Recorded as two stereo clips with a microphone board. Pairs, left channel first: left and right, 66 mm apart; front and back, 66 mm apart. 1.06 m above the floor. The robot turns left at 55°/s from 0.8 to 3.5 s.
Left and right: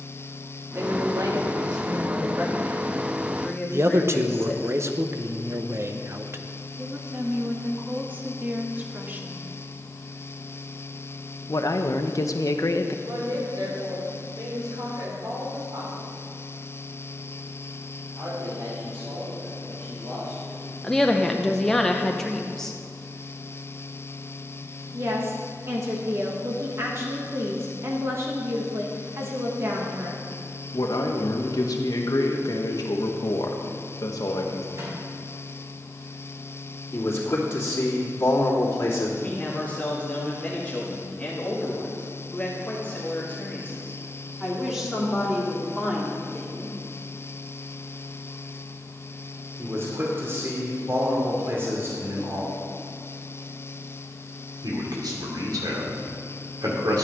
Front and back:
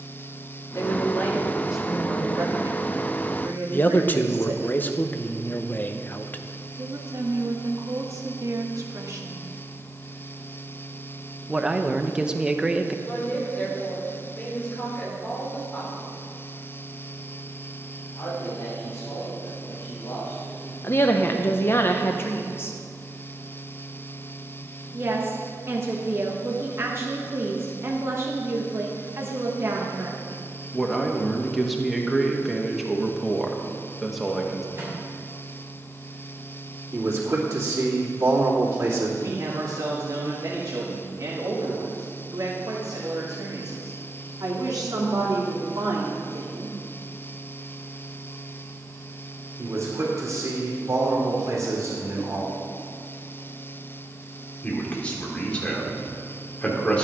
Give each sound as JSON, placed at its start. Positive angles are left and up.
{"t": 0.7, "sound": "a woman speaking", "azimuth_deg": -40, "distance_m": 1.9}
{"t": 3.7, "sound": "a man speaking", "azimuth_deg": -55, "distance_m": 0.7}
{"t": 6.8, "sound": "a woman speaking", "azimuth_deg": -150, "distance_m": 1.4}
{"t": 11.5, "sound": "a man speaking", "azimuth_deg": 105, "distance_m": 0.7}
{"t": 13.1, "sound": "a woman speaking", "azimuth_deg": -75, "distance_m": 4.0}
{"t": 18.1, "sound": "a man speaking", "azimuth_deg": -55, "distance_m": 5.0}
{"t": 20.8, "sound": "a woman speaking", "azimuth_deg": 10, "distance_m": 0.6}
{"t": 24.9, "sound": "a woman speaking", "azimuth_deg": -135, "distance_m": 1.2}
{"t": 30.7, "sound": "a man speaking", "azimuth_deg": 90, "distance_m": 1.2}
{"t": 34.8, "sound": "a microwave", "azimuth_deg": -125, "distance_m": 5.0}
{"t": 36.9, "sound": "a man speaking", "azimuth_deg": 140, "distance_m": 2.5}
{"t": 39.2, "sound": "a man speaking", "azimuth_deg": 160, "distance_m": 1.6}
{"t": 44.4, "sound": "a woman speaking", "azimuth_deg": -170, "distance_m": 3.0}
{"t": 49.6, "sound": "a man speaking", "azimuth_deg": -140, "distance_m": 2.5}
{"t": 54.6, "sound": "a man speaking", "azimuth_deg": -75, "distance_m": 2.5}